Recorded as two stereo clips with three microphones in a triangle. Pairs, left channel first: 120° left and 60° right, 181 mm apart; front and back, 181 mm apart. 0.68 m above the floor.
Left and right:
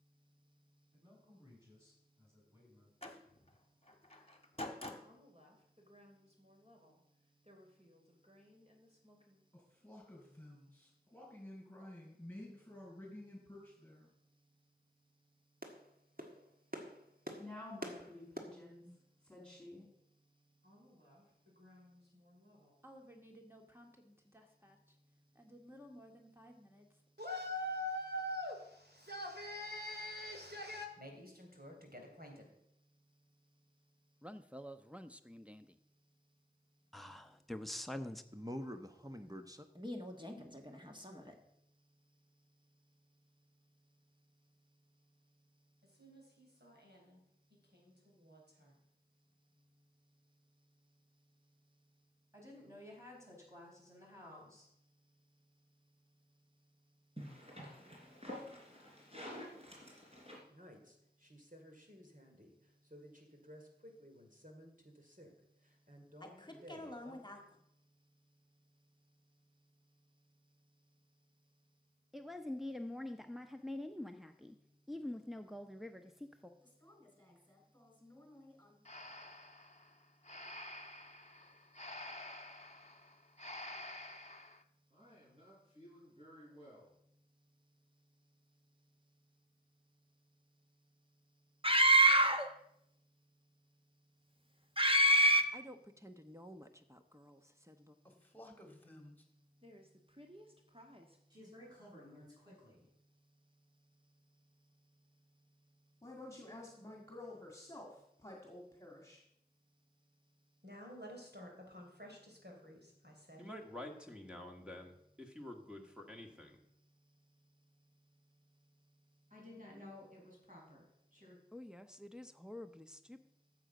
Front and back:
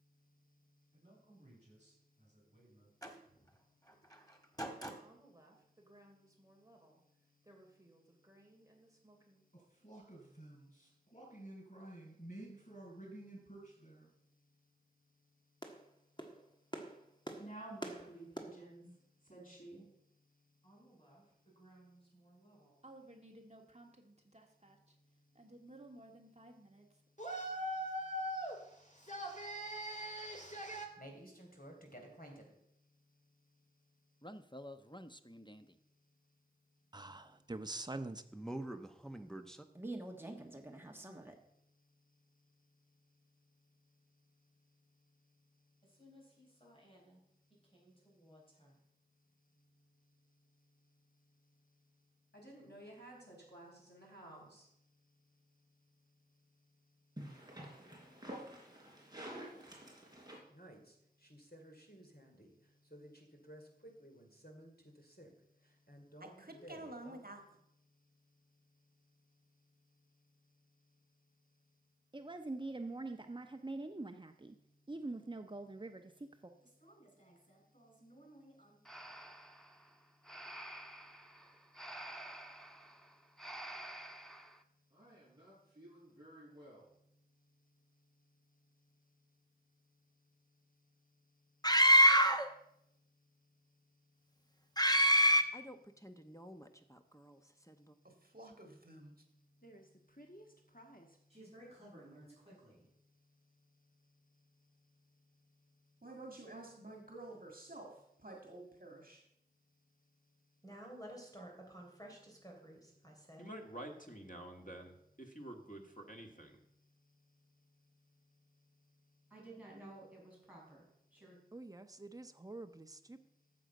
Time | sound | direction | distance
0.9 | a man speaking | 130° right | 6.5 m
3.0 | a door slam | 65° left | 1.4 m
5.0 | a woman speaking | 110° right | 2.5 m
9.5 | a man speaking | 40° left | 4 m
15.6 | a clap | 60° right | 1.5 m
17.4 | a woman speaking | 40° left | 4.5 m
20.6 | a woman speaking | 60° right | 6.5 m
22.8 | a woman speaking | 135° right | 1.6 m
27.2 | a shout | 45° right | 2 m
31.0 | a man speaking | 35° right | 3 m
34.2 | a man speaking | 15° left | 0.5 m
36.9 | a man speaking | 150° right | 0.6 m
38.3 | a man speaking | 85° right | 0.8 m
39.8 | a woman speaking | 110° right | 1.5 m
45.8 | a woman speaking | 55° right | 4 m
52.3 | a woman speaking | 15° left | 4 m
57.2 | a zipper | 110° right | 3 m
60.5 | a woman speaking | 25° right | 2.5 m
66.2 | a woman speaking | straight behind | 1.4 m
72.1 | a woman speaking | 145° right | 0.6 m
76.6 | a woman speaking | 40° left | 4 m
78.8 | breathing | 85° left | 0.8 m
84.9 | a man speaking | 115° right | 8 m
91.6 | a scream | 45° right | 0.9 m
95.5 | a woman speaking | 25° right | 0.8 m
98.0 | a man speaking | 160° right | 2 m
99.6 | a woman speaking | 10° right | 1.2 m
101.3 | a man speaking | 125° right | 7 m
106.0 | a woman speaking | 170° right | 1.9 m
110.6 | a woman speaking | 70° right | 3 m
113.4 | a man speaking | 25° left | 1.4 m
119.3 | a woman speaking | 100° right | 5.5 m
121.5 | a woman speaking | 140° right | 0.6 m